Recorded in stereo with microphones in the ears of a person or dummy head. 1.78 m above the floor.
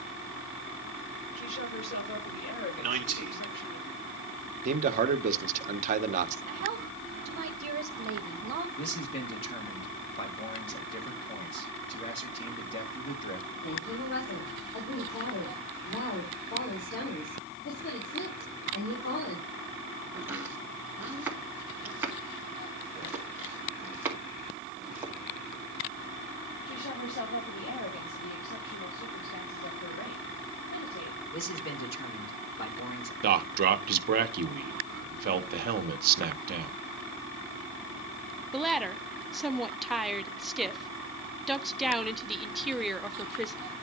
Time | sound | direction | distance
1.4 | a woman speaking | 45° left (ahead or behind) | 6.5 m
2.8 | a man speaking | 40° right (ahead or behind) | 1.8 m
4.7 | a man speaking | 45° right (ahead or behind) | 1.2 m
6.5 | a woman speaking | 45° right (ahead or behind) | 1.5 m
8.8 | a man speaking | 30° left (ahead or behind) | 3 m
13.6 | a woman speaking | 55° left (ahead or behind) | 4 m
20.1 | chopping | 10° right (ahead or behind) | 2 m
26.6 | a woman speaking | 60° left (ahead or behind) | 1.8 m
31.3 | a man speaking | 50° left (ahead or behind) | 5 m
33.2 | a man speaking | 55° right (ahead or behind) | 1.2 m
38.5 | a woman speaking | centre (ahead or behind) | 0.7 m